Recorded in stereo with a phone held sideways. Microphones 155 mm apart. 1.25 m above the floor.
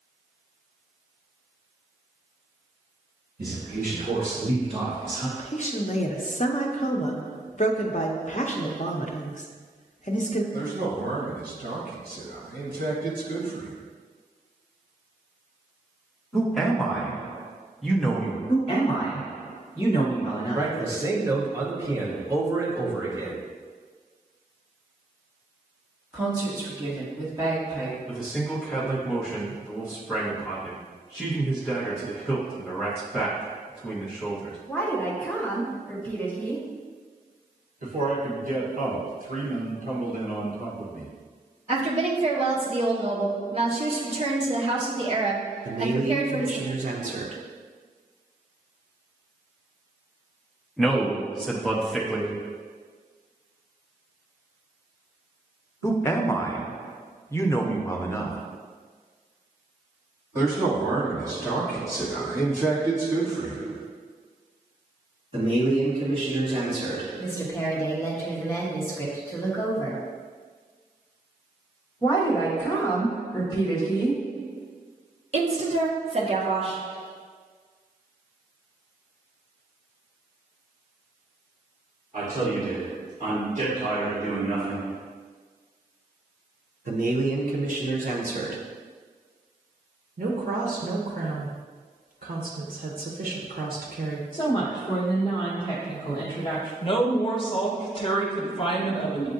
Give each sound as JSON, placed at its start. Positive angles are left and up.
{"t": 3.4, "sound": "a man speaking", "side_deg": -75, "distance_m": 1.2}
{"t": 5.4, "sound": "a woman speaking", "side_deg": 50, "distance_m": 0.5}
{"t": 10.5, "sound": "a man speaking", "side_deg": -70, "distance_m": 1.1}
{"t": 16.3, "sound": "a man speaking", "side_deg": 0, "distance_m": 0.9}
{"t": 18.5, "sound": "a man speaking", "side_deg": 40, "distance_m": 1.3}
{"t": 20.6, "sound": "a man speaking", "side_deg": -20, "distance_m": 0.9}
{"t": 26.1, "sound": "a woman speaking", "side_deg": -20, "distance_m": 1.6}
{"t": 28.1, "sound": "a man speaking", "side_deg": -5, "distance_m": 1.1}
{"t": 34.7, "sound": "a woman speaking", "side_deg": 10, "distance_m": 0.9}
{"t": 37.8, "sound": "a man speaking", "side_deg": -60, "distance_m": 1.1}
{"t": 41.7, "sound": "a woman speaking", "side_deg": -40, "distance_m": 0.8}
{"t": 45.6, "sound": "a man speaking", "side_deg": -50, "distance_m": 0.5}
{"t": 50.8, "sound": "a man speaking", "side_deg": 5, "distance_m": 0.6}
{"t": 55.8, "sound": "a man speaking", "side_deg": 20, "distance_m": 0.5}
{"t": 60.4, "sound": "a man speaking", "side_deg": -20, "distance_m": 1.8}
{"t": 65.3, "sound": "a man speaking", "side_deg": -30, "distance_m": 1.8}
{"t": 67.2, "sound": "a woman speaking", "side_deg": 15, "distance_m": 1.0}
{"t": 72.0, "sound": "a woman speaking", "side_deg": 25, "distance_m": 1.2}
{"t": 75.3, "sound": "a woman speaking", "side_deg": -45, "distance_m": 0.7}
{"t": 82.1, "sound": "a man speaking", "side_deg": -45, "distance_m": 1.5}
{"t": 86.9, "sound": "a man speaking", "side_deg": -60, "distance_m": 0.8}
{"t": 90.2, "sound": "a woman speaking", "side_deg": -75, "distance_m": 0.8}
{"t": 94.3, "sound": "a woman speaking", "side_deg": 30, "distance_m": 1.1}
{"t": 96.8, "sound": "a woman speaking", "side_deg": 35, "distance_m": 0.8}